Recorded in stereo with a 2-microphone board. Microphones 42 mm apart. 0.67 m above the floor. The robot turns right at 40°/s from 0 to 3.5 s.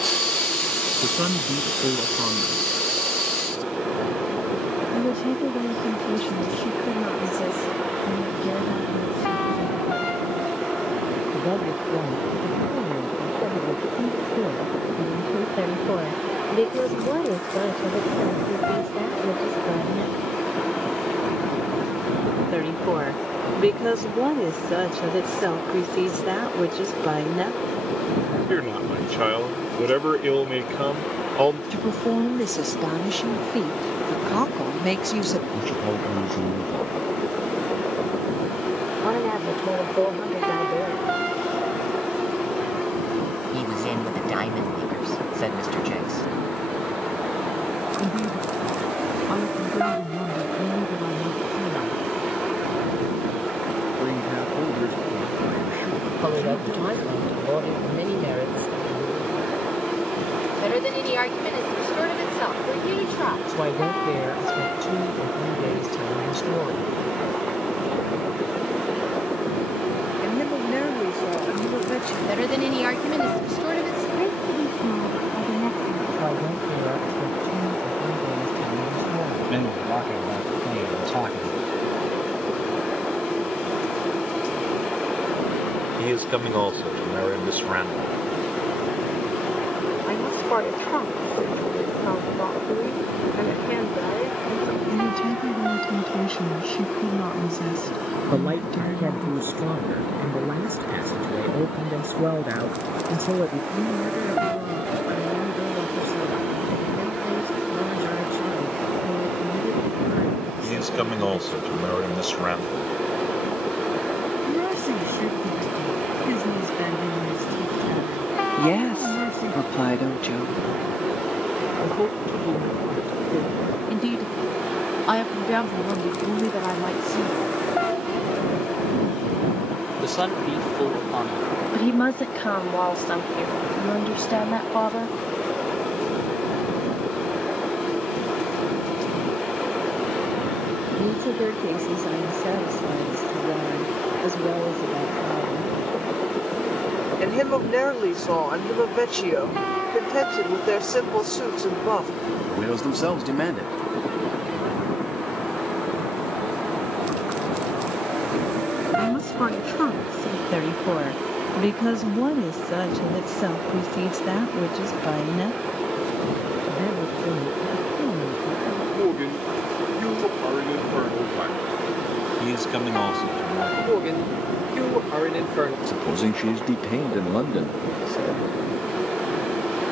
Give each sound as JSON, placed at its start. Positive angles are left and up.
{"t": 1.0, "sound": "a man speaking", "azimuth_deg": -120}
{"t": 4.9, "sound": "a woman speaking", "side_deg": 20}
{"t": 11.3, "sound": "a woman speaking", "side_deg": -35}
{"t": 15.6, "sound": "a woman speaking", "side_deg": 15}
{"t": 22.5, "sound": "a woman speaking", "side_deg": -25}
{"t": 28.5, "sound": "a man speaking", "side_deg": -30}
{"t": 31.7, "sound": "a woman speaking", "side_deg": 0}
{"t": 35.5, "sound": "a man speaking", "side_deg": 10}
{"t": 39.0, "sound": "a woman speaking", "side_deg": -5}
{"t": 43.5, "sound": "a man speaking", "side_deg": 15}
{"t": 48.0, "sound": "a woman speaking", "side_deg": -10}
{"t": 54.0, "sound": "a man speaking", "side_deg": -65}
{"t": 56.1, "sound": "a woman speaking", "side_deg": -50}
{"t": 60.6, "sound": "a woman speaking", "side_deg": 35}
{"t": 63.5, "sound": "a woman speaking", "side_deg": -5}
{"t": 70.2, "sound": "a woman speaking", "side_deg": 30}
{"t": 72.3, "sound": "a woman speaking", "side_deg": -15}
{"t": 74.2, "sound": "a woman speaking", "side_deg": 55}
{"t": 76.1, "sound": "a woman speaking", "side_deg": -65}
{"t": 79.5, "sound": "a man speaking", "side_deg": -10}
{"t": 86.0, "sound": "a man speaking", "side_deg": -40}
{"t": 90.1, "sound": "a woman speaking", "side_deg": 50}
{"t": 94.9, "sound": "a woman speaking", "side_deg": 25}
{"t": 98.3, "sound": "a man speaking", "side_deg": -70}
{"t": 103.7, "sound": "a woman speaking", "side_deg": -75}
{"t": 110.6, "sound": "a man speaking", "side_deg": -10}
{"t": 114.5, "sound": "a woman speaking", "side_deg": -75}
{"t": 118.6, "sound": "a woman speaking", "side_deg": 40}
{"t": 121.8, "sound": "a woman speaking", "side_deg": -65}
{"t": 123.9, "sound": "a woman speaking", "side_deg": 10}
{"t": 130.0, "sound": "a man speaking", "side_deg": -5}
{"t": 131.7, "sound": "a woman speaking", "side_deg": 35}
{"t": 140.9, "sound": "a woman speaking", "side_deg": -75}
{"t": 147.2, "sound": "a woman speaking", "side_deg": 15}
{"t": 152.5, "sound": "a man speaking", "side_deg": -10}
{"t": 159.0, "sound": "a woman speaking", "side_deg": 20}
{"t": 160.5, "sound": "a woman speaking", "side_deg": -10}
{"t": 166.7, "sound": "a woman speaking", "side_deg": -50}
{"t": 168.9, "sound": "a man speaking", "side_deg": -55}
{"t": 172.4, "sound": "a man speaking", "side_deg": 5}
{"t": 173.8, "sound": "a man speaking", "side_deg": -30}
{"t": 175.9, "sound": "a man speaking", "side_deg": 20}